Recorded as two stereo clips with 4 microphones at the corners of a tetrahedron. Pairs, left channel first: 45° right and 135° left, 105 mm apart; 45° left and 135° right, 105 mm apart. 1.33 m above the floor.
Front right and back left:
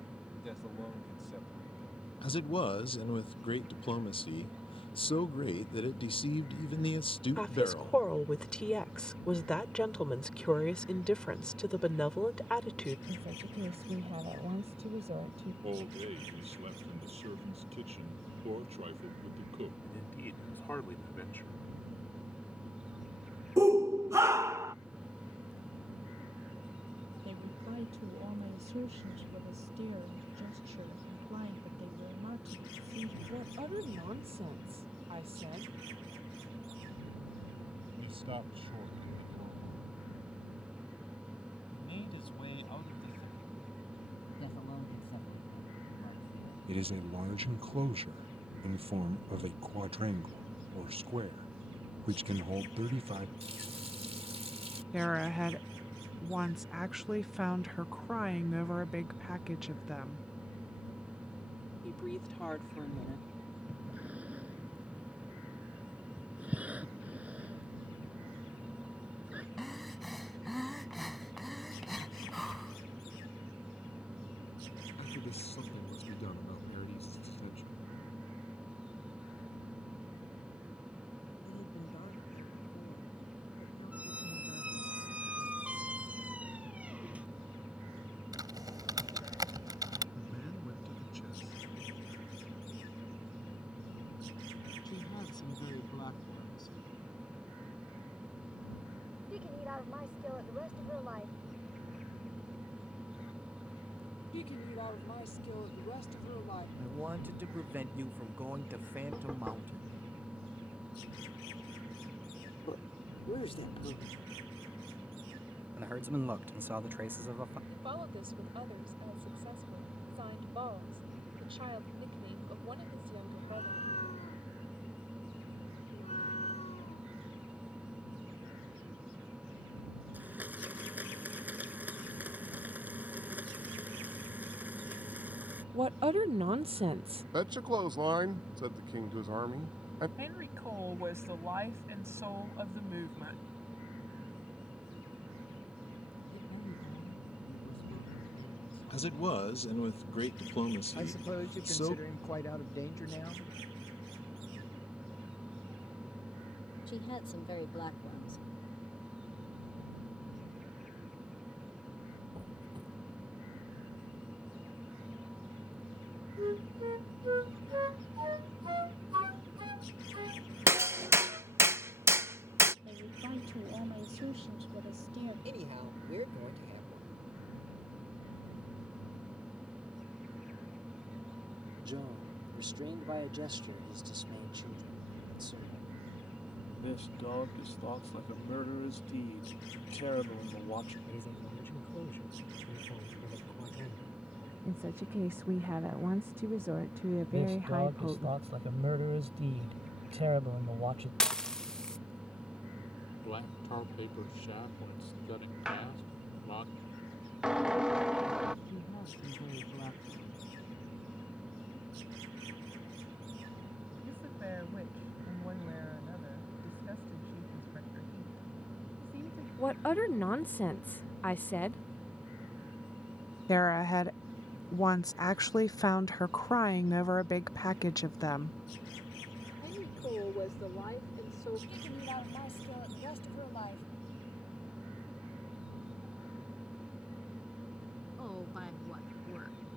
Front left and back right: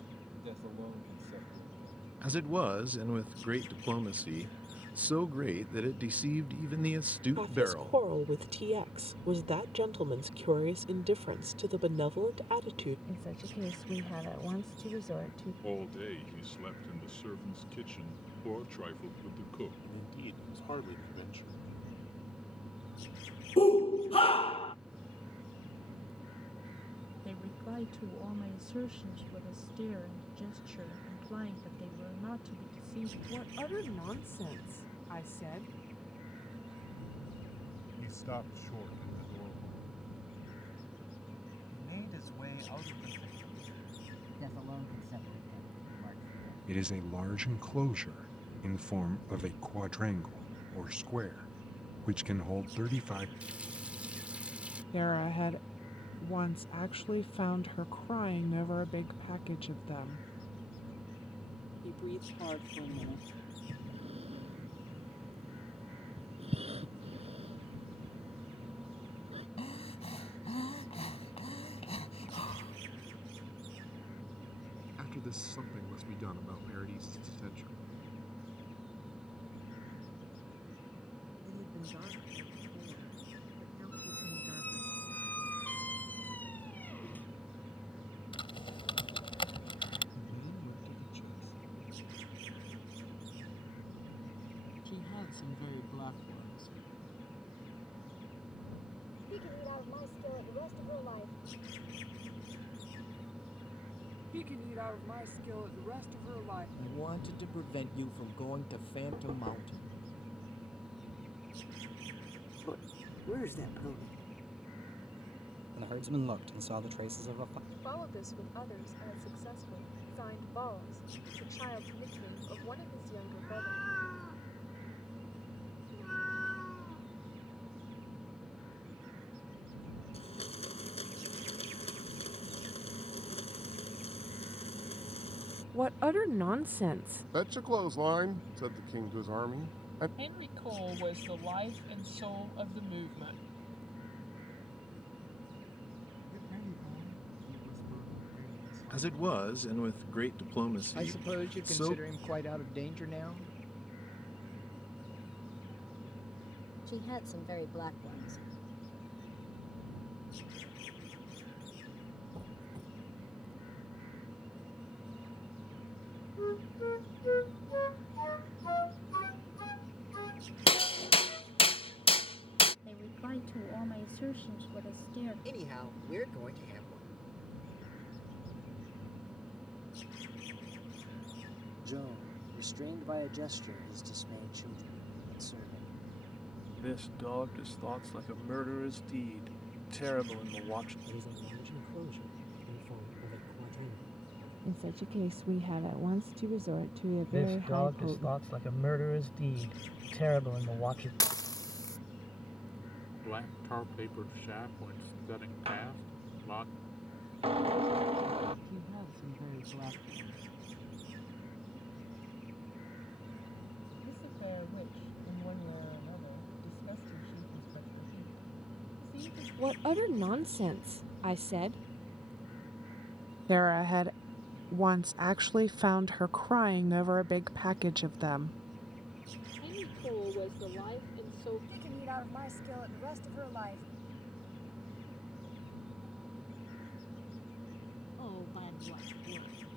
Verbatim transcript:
Death alone can separate. As it was, and with great diplomacy, so great that it deceived even the astute Half Beryl. His quarrel with T X was that gentleman's curious indifference to the benevolent attitude. In such a case, we have at once to resort to... All day he slept in the servant's kitchen or trifled with the cook. And indeed, it was hardly an adventure. They replied to all my assertions with a stare and gesture, implying that they were not to be deceived. What utter nonsense, I said. He stopped short in the doorway. He made his way out of the thicket. Death alone can separate them. It is a large enclosure in form of a quadrangle or square, which can hold thirty-five. Yara had once actually found her crying over a big package of them. He breathed hard for a minute. After this, something must be done about Meredith's detention. It had been dark here before, but now it became darkness. The man went to the chest. She had some very black ones. He can eat out of my skillet the rest of her life. He can eat out of my skillet the rest of her life. I wanted to prevent you from going to Phantom Mountain. But where's that coat? The herdsman looked and saw the traces of a fire. Followed this with others as successful. Signed Balls, the child's nickname of one of his younger brothers. What utter nonsense! That's your clothesline, said the king to his army. I Henry Cole was the life and soul of the movement. As it was, and with great diplomacy... I suppose you consider so... him quite out of danger now? She had some very black ones. They replied to all my assertions with a stare. Anyhow, we're going to have one. Joan, restrained by a gesture, his dismayed children had served him. This dogged his thoughts like a murderer's deed, terrible in the watch. It is a large enclosure in form of a quadrangle. In such a case, we have at once to resort to a very this high potent... This dogged his thoughts like a murderer's deed, terrible in the watch of... Black tar-papered shaft went scudding past, locked. He has some very black ones. This affair which, in one way or another, disgusted Chief Inspector Heath. What utter nonsense, I said. Yara had once actually found her crying over a big package of them. Henry Cole was the life and soul. He can eat out of my skillet the rest of her life. Oh, by what word?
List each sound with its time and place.
0.4 s a man speaking: 140° right
2.2 s a man speaking: 60° right
7.4 s a woman speaking: 125° right
13.1 s a woman speaking: 130° left
15.6 s a man speaking: 125° left
19.8 s a man speaking: 25° left
23.6 s a shout: 70° left
27.2 s a woman speaking: 140° left
33.3 s a woman speaking: 115° left
38.0 s a man speaking: 105° left
41.7 s a man speaking: 15° right
44.4 s a man speaking: 75° right
46.7 s a man speaking: 145° left
53.4 s a running tap: 145° left
54.9 s a woman speaking: 50° left
61.8 s a woman speaking: 35° left
63.7 s breathing: 150° right
69.6 s breathing: 45° left
75.0 s a man speaking: 55° right
81.5 s a woman speaking: 75° right
83.9 s a squeak: 80° left
88.3 s typing on a keyboard: 80° left
90.2 s a man speaking: 45° left
94.8 s a woman speaking: 5° left
99.3 s a woman speaking: 55° left
104.3 s a woman speaking: 65° right
106.8 s a man speaking: 65° left
109.1 s knocking: 145° right
112.6 s a man speaking: 20° right
115.8 s a man speaking: 155° right
117.7 s a woman speaking: 100° left
123.3 s a cat meowing: 40° right
130.1 s a blender: 60° left
135.7 s a woman speaking: 155° left
137.3 s a man speaking: straight behind
140.2 s a woman speaking: 160° right
146.3 s a man speaking: 75° right
148.9 s a man speaking: 30° right
150.9 s a man speaking: 35° right
156.9 s a woman speaking: 5° right
162.3 s a squeak: straight behind
166.4 s a flute: 95° left
170.7 s hammering: 70° left
172.8 s a woman speaking: 120° left
175.4 s a man speaking: 130° left
181.8 s a man speaking: 175° left
186.8 s a man speaking: 40° right
191.1 s a man speaking: 115° right
194.6 s a woman speaking: 155° right
197.3 s a man speaking: 125° left
201.2 s dishes clattering: 35° left
203.1 s a man speaking: 25° right
205.7 s a squeak: 145° right
208.7 s a woman speaking: 90° right
214.1 s a woman speaking: 65° left
219.6 s a woman speaking: 120° right
223.5 s a woman speaking: 95° right
229.6 s a woman speaking: 10° left
231.7 s a woman speaking: 70° right
238.2 s a woman speaking: 50° left